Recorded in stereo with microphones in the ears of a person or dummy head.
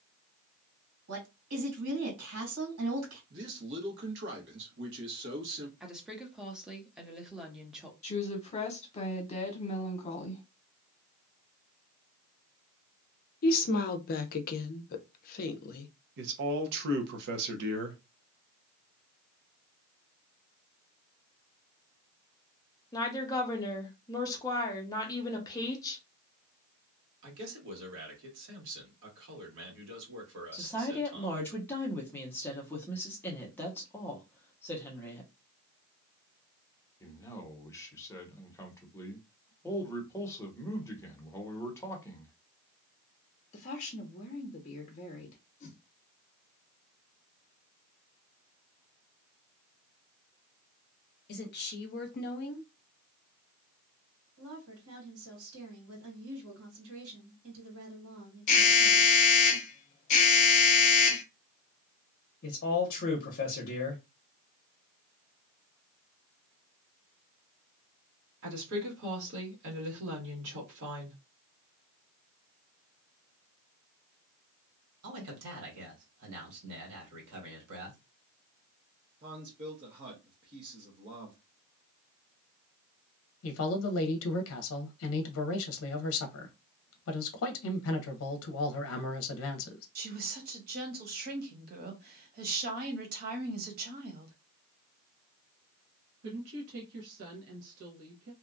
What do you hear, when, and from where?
1.1 s a woman speaking: 85° right, 1.8 m
3.3 s a man speaking: 65° right (ahead or behind), 1.2 m
5.8 s a woman speaking: centre (ahead or behind), 0.8 m
8.0 s a woman speaking: 30° left (ahead or behind), 0.8 m
13.4 s a woman speaking: 50° left (ahead or behind), 0.5 m
16.2 s a man speaking: 60° right (ahead or behind), 0.7 m
22.9 s a woman speaking: 20° left (ahead or behind), 0.7 m
27.2 s a man speaking: 70° right (ahead or behind), 1.5 m
30.5 s a woman speaking: 10° left (ahead or behind), 0.7 m
37.0 s a man speaking: 15° left (ahead or behind), 0.9 m
43.5 s a woman speaking: 40° left (ahead or behind), 0.7 m
45.6 s a whoosh: 45° left (ahead or behind), 0.8 m
51.3 s a woman speaking: 50° left (ahead or behind), 0.6 m
54.4 s a woman speaking: 90° right, 1.7 m
58.5 s an alarm: 45° left (ahead or behind), 0.7 m
62.4 s a man speaking: 55° left (ahead or behind), 0.8 m
68.4 s a woman speaking: 65° right (ahead or behind), 1.6 m
75.0 s a man speaking: 85° right, 1.6 m
79.2 s a man speaking: 40° right (ahead or behind), 0.9 m
83.4 s a man speaking: 75° left (ahead or behind), 0.6 m
90.0 s a woman speaking: 50° right (ahead or behind), 0.9 m
96.2 s a woman speaking: 60° right (ahead or behind), 1.0 m